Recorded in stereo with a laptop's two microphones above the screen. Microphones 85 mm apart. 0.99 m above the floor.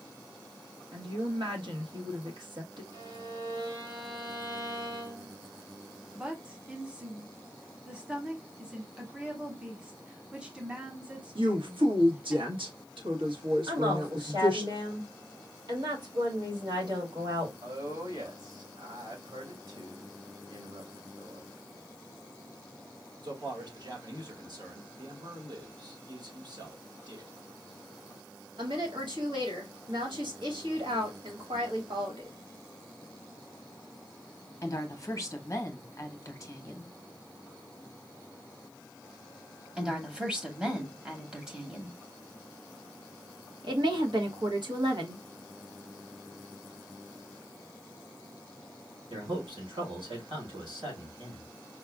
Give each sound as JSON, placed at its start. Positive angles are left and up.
{"t": 0.9, "sound": "a woman speaking", "side_deg": -75, "distance_m": 1.2}
{"t": 2.9, "sound": "a violin", "side_deg": -65, "distance_m": 1.7}
{"t": 6.1, "sound": "a woman speaking", "side_deg": -10, "distance_m": 1.1}
{"t": 11.3, "sound": "a woman speaking", "side_deg": -80, "distance_m": 1.3}
{"t": 13.7, "sound": "a woman speaking", "side_deg": -65, "distance_m": 2.5}
{"t": 17.6, "sound": "a woman speaking", "side_deg": -65, "distance_m": 2.5}
{"t": 23.2, "sound": "a man speaking", "side_deg": -60, "distance_m": 1.6}
{"t": 28.6, "sound": "a woman speaking", "side_deg": -75, "distance_m": 2.0}
{"t": 34.6, "sound": "a woman speaking", "side_deg": 35, "distance_m": 0.9}
{"t": 39.8, "sound": "a woman speaking", "side_deg": -10, "distance_m": 0.9}
{"t": 43.6, "sound": "a woman speaking", "side_deg": -65, "distance_m": 0.9}
{"t": 49.1, "sound": "a man speaking", "side_deg": -80, "distance_m": 3.0}